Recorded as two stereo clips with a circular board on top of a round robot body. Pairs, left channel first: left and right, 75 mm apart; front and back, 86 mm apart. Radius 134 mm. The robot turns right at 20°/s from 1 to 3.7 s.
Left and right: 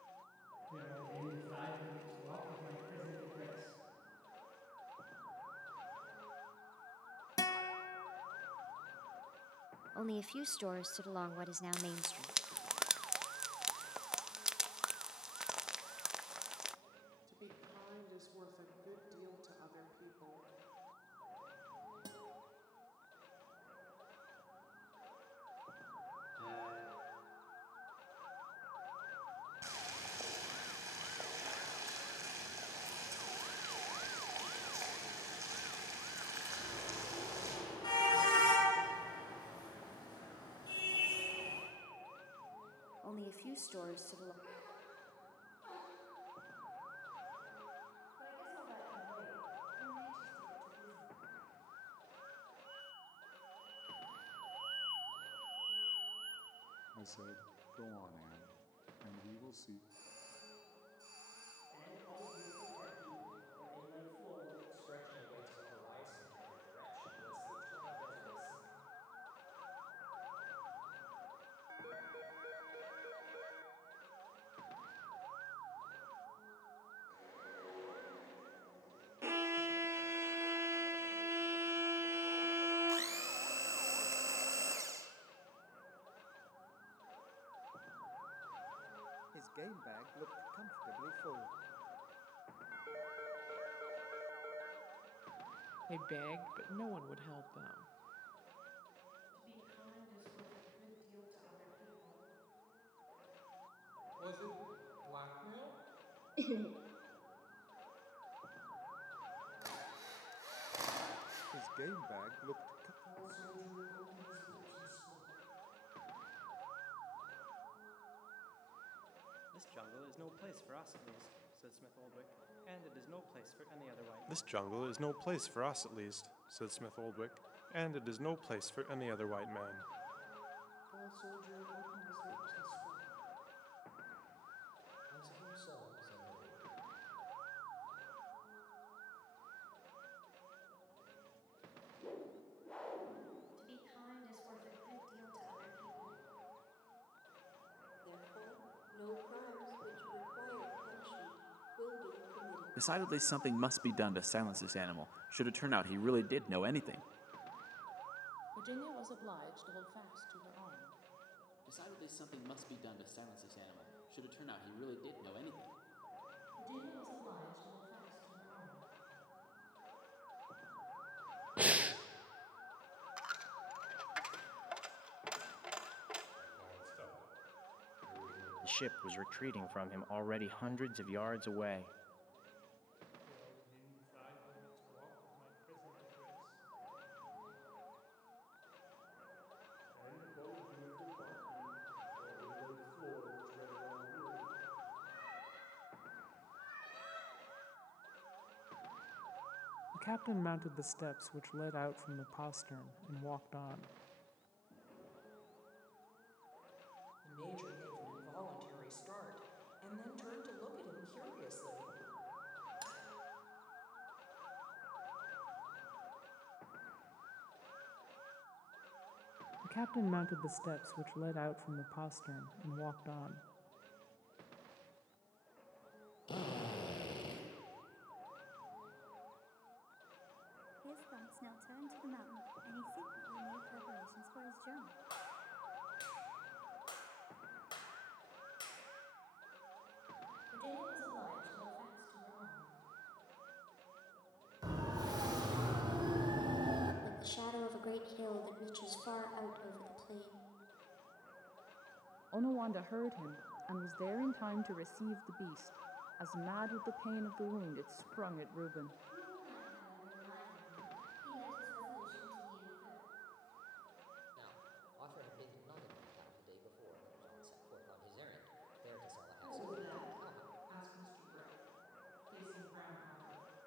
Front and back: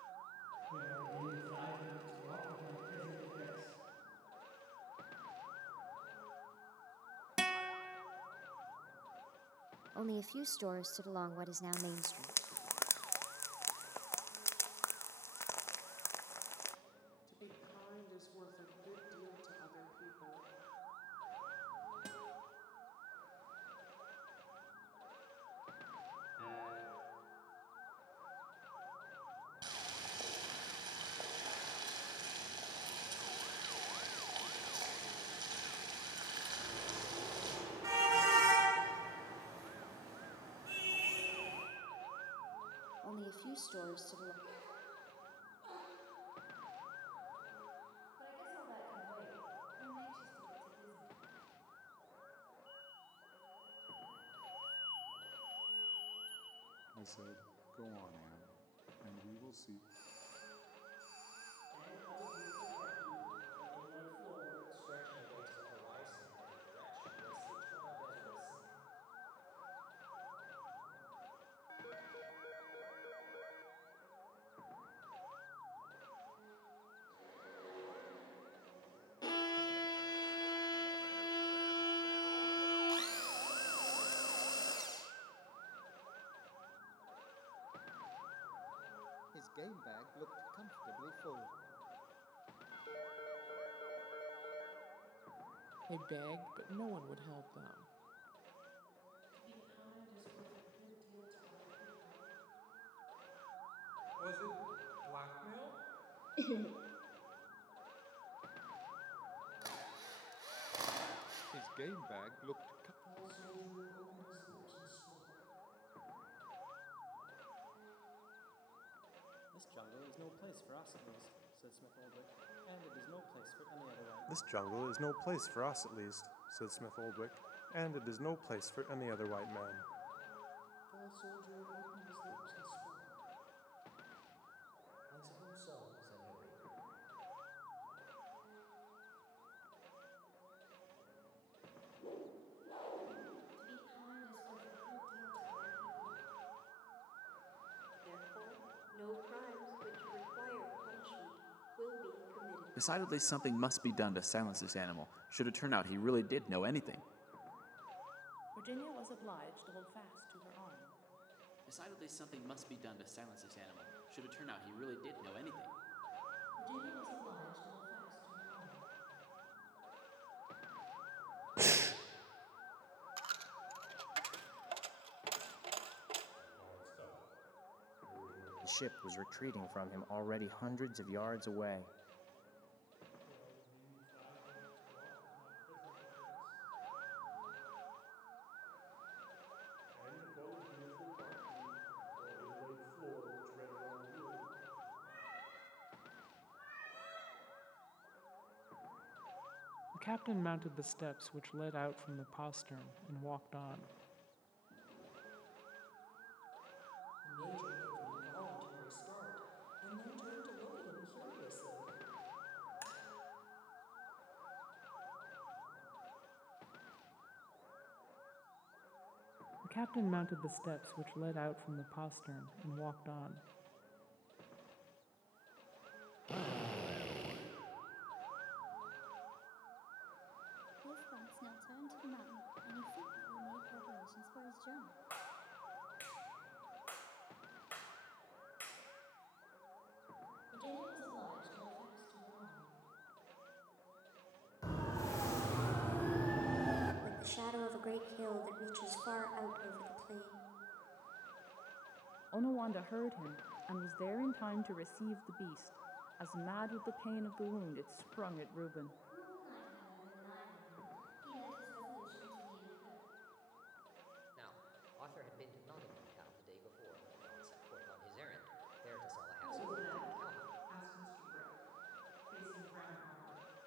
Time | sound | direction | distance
0.7 | a woman speaking | 175° left | 8.5 m
7.4 | a guitar | 100° left | 1.1 m
9.9 | a woman speaking | 165° right | 0.5 m
11.7 | frying | 15° right | 0.6 m
17.3 | a woman speaking | 50° right | 2.5 m
22.1 | a guitar | 100° right | 1.5 m
26.4 | a piano | 75° left | 5.5 m
29.6 | boiling | 140° right | 4 m
36.6 | a car horn | 125° left | 7 m
43.0 | a woman speaking | 35° left | 2 m
44.4 | a gasp | 165° left | 4 m
48.2 | a woman speaking | 135° right | 4.5 m
52.7 | an explosion | 30° right | 7 m
56.9 | a man speaking | 50° left | 1.0 m
59.9 | a doorbell | 55° right | 8 m
61.7 | a man speaking | 150° left | 8 m
64.7 | a man speaking | 145° left | 3.5 m
71.7 | a phone ringing | 45° right | 1.9 m
77.1 | a whoosh | 40° left | 6 m
79.2 | a violin | 35° right | 1.4 m
82.9 | a blender | 40° right | 1.6 m
89.3 | a man speaking | 40° right | 0.9 m
92.7 | a phone ringing | 30° right | 2.5 m
95.9 | a woman speaking | 165° left | 0.9 m
99.3 | a woman speaking | 160° right | 8 m
104.2 | a man speaking | 120° right | 4 m
106.4 | laughter | 50° right | 1.3 m
109.6 | a drill | 135° right | 4 m
111.5 | a man speaking | 70° right | 0.7 m
113.0 | a man speaking | 30° right | 7 m
119.5 | a man speaking | 10° right | 1.5 m
124.3 | a man speaking | 10° right | 0.5 m
130.9 | a man speaking | 15° left | 2.0 m
135.1 | a man speaking | 120° left | 4 m
141.9 | a whoosh | 15° left | 3.5 m
143.6 | a woman speaking | 5° right | 7.5 m
148.1 | a woman speaking | 100° left | 3.5 m
152.8 | a man speaking | 45° right | 0.5 m
158.6 | a woman speaking | 65° right | 1.9 m
161.7 | a man speaking | 90° left | 1.7 m
166.6 | a woman speaking | 140° right | 7.5 m
171.6 | breathing | 145° right | 1.0 m
173.2 | a dropped coin | 165° right | 0.5 m
176.4 | a man speaking | 5° right | 5.5 m
178.6 | a man speaking | 20° left | 0.6 m
183.3 | a woman speaking | 5° left | 3.5 m
189.9 | a man speaking | 120° left | 3 m
195.0 | a cat meowing | 70° left | 6 m
199.9 | a woman speaking | 70° left | 0.5 m
204.7 | a drawer | 35° left | 8.5 m
207.2 | a woman speaking | 10° left | 4.5 m
212.8 | tapping | 70° right | 3 m
219.6 | a woman speaking | 55° left | 0.6 m
226.3 | a drill | 75° left | 3.5 m
230.8 | a woman speaking | 35° right | 1.3 m
235.1 | a clap | 70° left | 3 m
240.5 | a woman speaking | 25° left | 6 m
244.6 | a siren | 50° right | 4.5 m
247.0 | a woman speaking | 120° left | 2.5 m
252.3 | a woman speaking | 50° right | 0.6 m
259.1 | a woman speaking | 50° right | 9.5 m
264.4 | a man speaking | 100° right | 2.5 m
269.4 | a woman speaking | 65° right | 9.5 m